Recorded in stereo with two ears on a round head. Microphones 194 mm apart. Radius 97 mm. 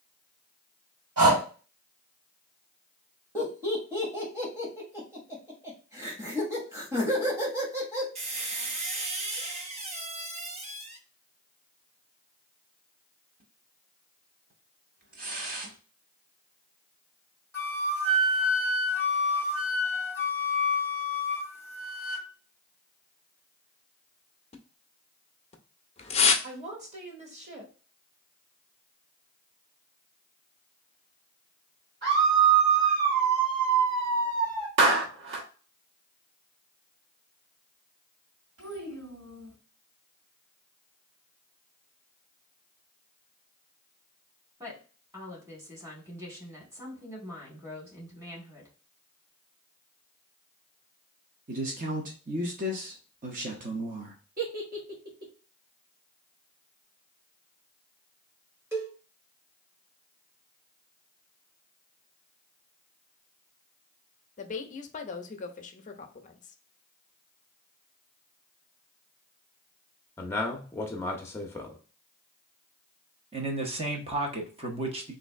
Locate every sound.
1.2 s breathing: 85° right, 1.8 m
3.4 s laughter: 15° right (ahead or behind), 1.3 m
8.2 s a squeak: 30° right (ahead or behind), 0.6 m
13.4 s a splash: 45° right (ahead or behind), 0.9 m
17.5 s a flute: 10° left (ahead or behind), 0.8 m
24.5 s a splash: 30° left (ahead or behind), 0.6 m
26.4 s a woman speaking: 35° right (ahead or behind), 1.3 m
32.0 s a scream: 45° right (ahead or behind), 1.9 m
34.8 s a clap: 65° right (ahead or behind), 1.0 m
38.6 s a child speaking: 65° right (ahead or behind), 2.5 m
44.6 s a woman speaking: 15° right (ahead or behind), 1.5 m
51.5 s a man speaking: 40° right (ahead or behind), 0.7 m
54.4 s a giggle: 45° right (ahead or behind), 1.2 m
58.7 s a cowbell: 15° right (ahead or behind), 1.8 m
64.4 s a woman speaking: 35° left (ahead or behind), 0.5 m
70.2 s a man speaking: 15° left (ahead or behind), 0.6 m
73.3 s a man speaking: 30° right (ahead or behind), 0.7 m